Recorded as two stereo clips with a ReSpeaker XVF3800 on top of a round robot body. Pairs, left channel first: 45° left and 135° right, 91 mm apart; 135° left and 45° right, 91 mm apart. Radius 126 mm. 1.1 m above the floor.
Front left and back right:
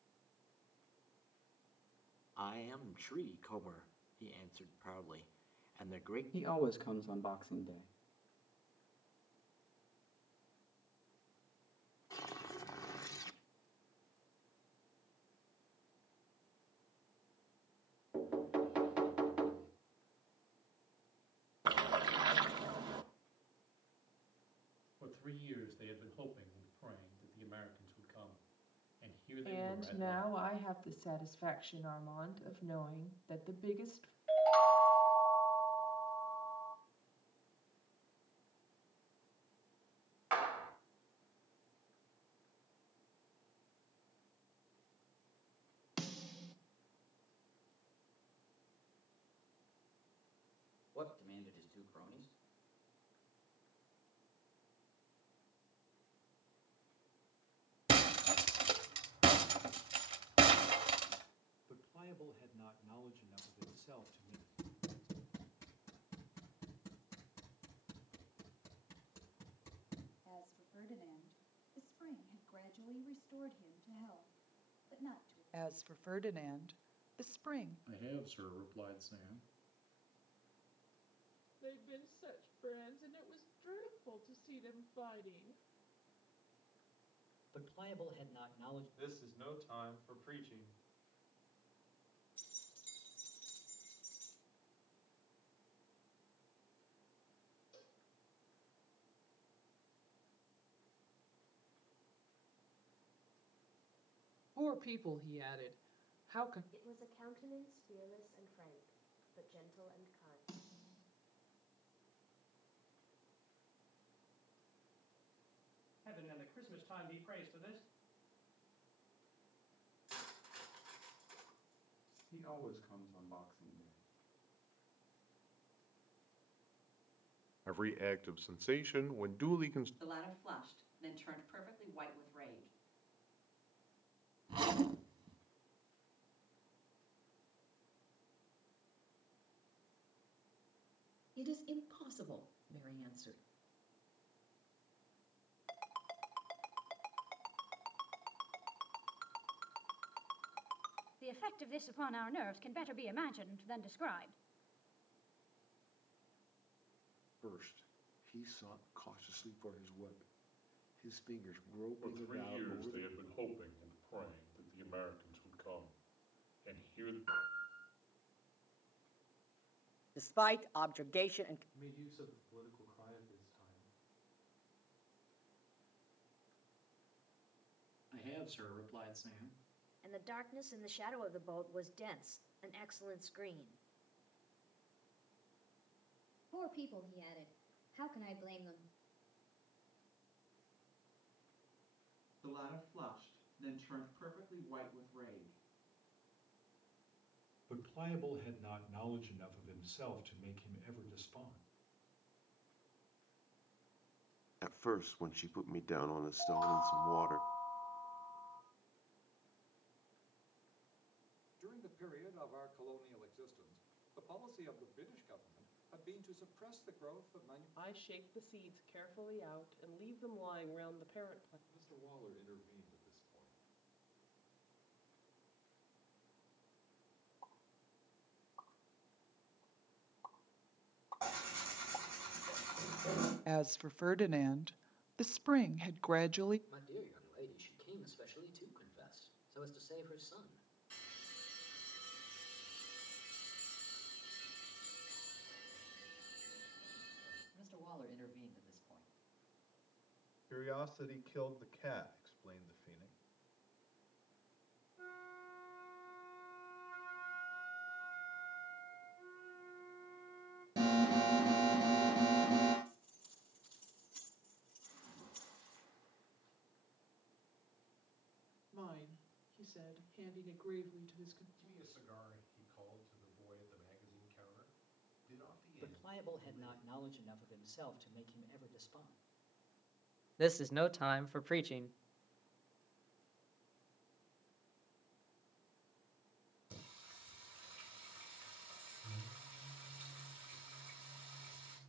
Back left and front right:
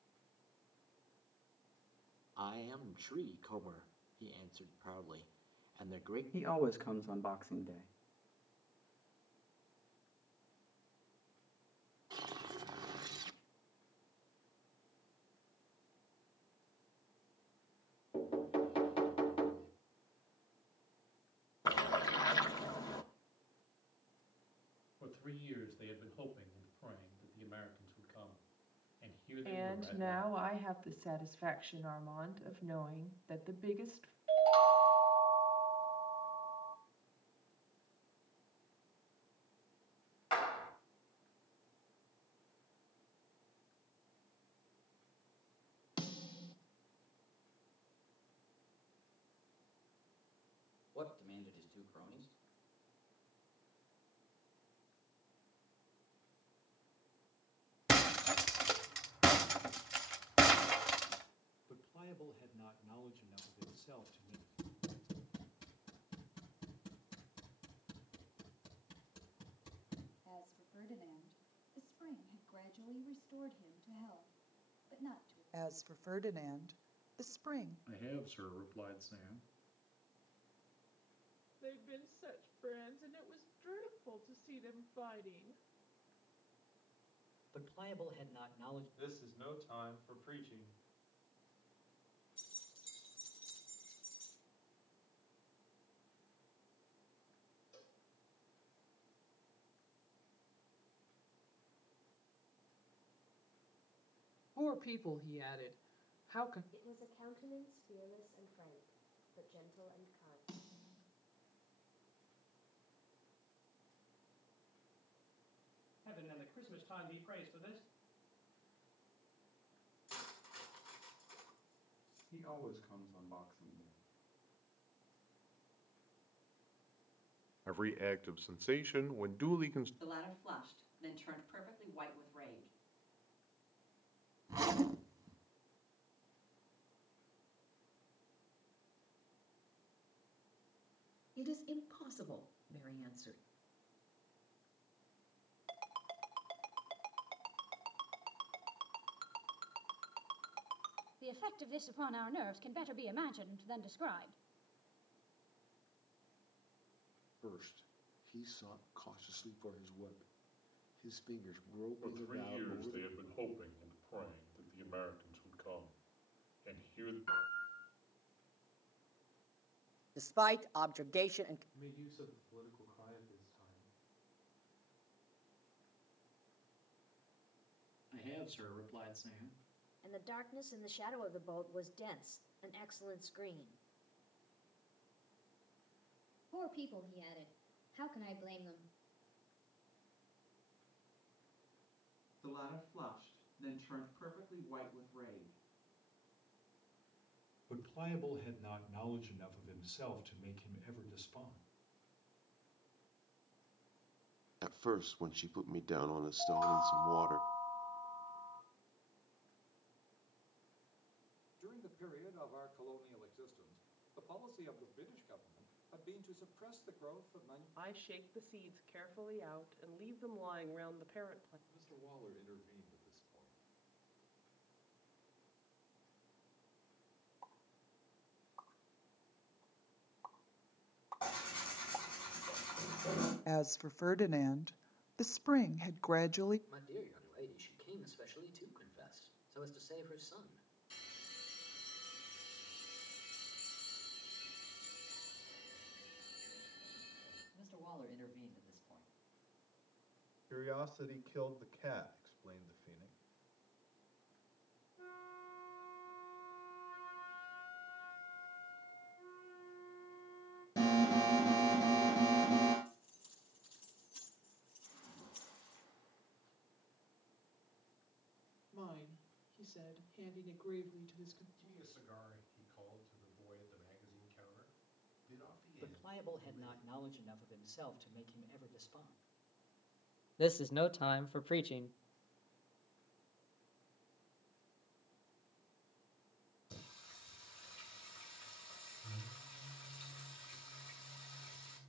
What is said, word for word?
"I am Tree Comber," he answered proudly, "and the great—" He always comes on Boxing Day. For three years they had been hoping and praying that the Americans would come. And here they and were. And now I have the satisfaction, Armand, of knowing that the biggest... What demanded his two cronies? But Pliable had not knowledge enough of himself to know. As for Ferdinand, the spring had gradually restored him to health, but not to... As for Ferdinand, the spring... I have, sir, replied Sam. They'd been such friends, and it was dreadful to see them fighting. But Pliable had not knowledge... This is no time for preaching. Poor people, he added. How can... It was a countenance fearless and frank, but gentle and kind. Heaven and the Christmas time be praised for this. He always comes on Boxing Day. Every act of sensation, when duly cons- The latter flushed, then turned perfectly white with rage. It is impossible, Mary answered. The effect of this upon our nerves can better be imagined than described. First, he sought cautiously for his weapon, his fingers groping about. For three years they had been hoping and praying that the Americans would come, and here... Despite objurgation and... made use of the political cry of his time. I have, sir, replied Sam. And the darkness in the shadow of the boat was dense, an excellent screen. Poor people, he added. How can I blame them? The latter flushed, then turned perfectly white with rage. But Pliable had not knowledge enough of himself to make him ever despond. At first, when she put me down on a stone in some water. During the period of our colonial existence, the policy of the British government had been to suppress the growth of man- I shake the seeds carefully out and leave them lying round the parent plant. Mister Waller intervened at this point. As for Ferdinand, the spring had gradually... My dear young lady, she came especially to confess, so as to save her son. Mister Waller intervened at this point. Curiosity killed the cat, explained the Phoenix. Mine, he said, handing it gravely to his... Give me a cigar, he called to the boy at the magazine counter. But Pliable had not knowledge enough of himself to make him ever despond. This is no time for preaching.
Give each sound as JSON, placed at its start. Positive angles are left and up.
{"t": 2.4, "sound": "a man speaking", "azimuth_deg": -15, "distance_m": 1.6}
{"t": 6.3, "sound": "a man speaking", "azimuth_deg": 70, "distance_m": 1.2}
{"t": 12.1, "sound": "a whoosh", "azimuth_deg": -5, "distance_m": 0.8}
{"t": 18.1, "sound": "knocking", "azimuth_deg": 150, "distance_m": 2.0}
{"t": 21.6, "sound": "a splash", "azimuth_deg": -175, "distance_m": 0.5}
{"t": 25.0, "sound": "a man speaking", "azimuth_deg": 175, "distance_m": 4.5}
{"t": 29.4, "sound": "a woman speaking", "azimuth_deg": 30, "distance_m": 2.0}
{"t": 34.3, "sound": "a chime", "azimuth_deg": -35, "distance_m": 0.8}
{"t": 40.3, "sound": "a clap", "azimuth_deg": 155, "distance_m": 4.0}
{"t": 46.0, "sound": "a snare drum", "azimuth_deg": 135, "distance_m": 1.3}
{"t": 51.0, "sound": "a man speaking", "azimuth_deg": 110, "distance_m": 4.5}
{"t": 57.9, "sound": "breaking glass", "azimuth_deg": -135, "distance_m": 0.8}
{"t": 61.7, "sound": "a man speaking", "azimuth_deg": 165, "distance_m": 2.5}
{"t": 63.4, "sound": "tape being pulled", "azimuth_deg": 105, "distance_m": 6.0}
{"t": 70.2, "sound": "a woman speaking", "azimuth_deg": 110, "distance_m": 6.5}
{"t": 75.5, "sound": "a woman speaking", "azimuth_deg": -65, "distance_m": 0.8}
{"t": 77.9, "sound": "a man speaking", "azimuth_deg": -165, "distance_m": 2.0}
{"t": 81.6, "sound": "a woman speaking", "azimuth_deg": 70, "distance_m": 1.0}
{"t": 87.5, "sound": "a man speaking", "azimuth_deg": 70, "distance_m": 3.5}
{"t": 89.0, "sound": "a man speaking", "azimuth_deg": 145, "distance_m": 5.5}
{"t": 92.4, "sound": "keys jangling", "azimuth_deg": 115, "distance_m": 6.5}
{"t": 97.7, "sound": "a cowbell", "azimuth_deg": 85, "distance_m": 6.5}
{"t": 104.6, "sound": "a woman speaking", "azimuth_deg": 180, "distance_m": 0.9}
{"t": 106.7, "sound": "a woman speaking", "azimuth_deg": 130, "distance_m": 2.0}
{"t": 110.5, "sound": "a snare drum", "azimuth_deg": 100, "distance_m": 4.0}
{"t": 116.0, "sound": "a man speaking", "azimuth_deg": 130, "distance_m": 5.5}
{"t": 120.1, "sound": "cutlery clinking", "azimuth_deg": 145, "distance_m": 5.0}
{"t": 122.3, "sound": "a man speaking", "azimuth_deg": 105, "distance_m": 4.0}
{"t": 127.7, "sound": "a man speaking", "azimuth_deg": -90, "distance_m": 0.7}
{"t": 130.0, "sound": "a woman speaking", "azimuth_deg": 145, "distance_m": 8.5}
{"t": 134.5, "sound": "a zipper", "azimuth_deg": -100, "distance_m": 0.7}
{"t": 141.4, "sound": "a woman speaking", "azimuth_deg": -175, "distance_m": 3.5}
{"t": 145.7, "sound": "a ringtone", "azimuth_deg": -25, "distance_m": 1.1}
{"t": 151.2, "sound": "a woman speaking", "azimuth_deg": -25, "distance_m": 1.1}
{"t": 157.4, "sound": "a man speaking", "azimuth_deg": 110, "distance_m": 1.6}
{"t": 162.0, "sound": "a man speaking", "azimuth_deg": 85, "distance_m": 5.5}
{"t": 167.3, "sound": "a piano", "azimuth_deg": 175, "distance_m": 7.5}
{"t": 170.2, "sound": "a man speaking", "azimuth_deg": -5, "distance_m": 0.6}
{"t": 171.7, "sound": "a man speaking", "azimuth_deg": 110, "distance_m": 3.5}
{"t": 178.1, "sound": "a man speaking", "azimuth_deg": 130, "distance_m": 9.0}
{"t": 180.0, "sound": "a woman speaking", "azimuth_deg": 150, "distance_m": 1.3}
{"t": 186.5, "sound": "a woman speaking", "azimuth_deg": 95, "distance_m": 5.5}
{"t": 192.4, "sound": "a woman speaking", "azimuth_deg": 175, "distance_m": 8.5}
{"t": 197.7, "sound": "a man speaking", "azimuth_deg": 155, "distance_m": 4.5}
{"t": 204.6, "sound": "a man speaking", "azimuth_deg": -15, "distance_m": 0.6}
{"t": 206.4, "sound": "a chime", "azimuth_deg": 85, "distance_m": 5.5}
{"t": 211.6, "sound": "a man speaking", "azimuth_deg": 145, "distance_m": 3.0}
{"t": 217.8, "sound": "a woman speaking", "azimuth_deg": 30, "distance_m": 1.3}
{"t": 221.7, "sound": "a man speaking", "azimuth_deg": 80, "distance_m": 3.5}
{"t": 227.4, "sound": "a pop", "azimuth_deg": 40, "distance_m": 1.7}
{"t": 231.2, "sound": "tearing paper", "azimuth_deg": 160, "distance_m": 9.0}
{"t": 233.5, "sound": "a woman speaking", "azimuth_deg": 160, "distance_m": 0.5}
{"t": 236.7, "sound": "a man speaking", "azimuth_deg": 80, "distance_m": 4.0}
{"t": 240.9, "sound": "a bell", "azimuth_deg": 120, "distance_m": 5.0}
{"t": 247.5, "sound": "a man speaking", "azimuth_deg": 130, "distance_m": 6.0}
{"t": 250.5, "sound": "a man speaking", "azimuth_deg": 5, "distance_m": 1.6}
{"t": 255.0, "sound": "a flute", "azimuth_deg": 135, "distance_m": 4.0}
{"t": 260.8, "sound": "an alarm", "azimuth_deg": 180, "distance_m": 8.5}
{"t": 262.9, "sound": "keys jangling", "azimuth_deg": 125, "distance_m": 8.5}
{"t": 264.8, "sound": "a splash", "azimuth_deg": 170, "distance_m": 10.0}
{"t": 268.7, "sound": "a woman speaking", "azimuth_deg": 150, "distance_m": 3.5}
{"t": 271.6, "sound": "a man speaking", "azimuth_deg": 155, "distance_m": 7.5}
{"t": 275.8, "sound": "a man speaking", "azimuth_deg": 90, "distance_m": 2.5}
{"t": 280.4, "sound": "a man speaking", "azimuth_deg": 135, "distance_m": 0.5}
{"t": 286.7, "sound": "singing", "azimuth_deg": 155, "distance_m": 7.0}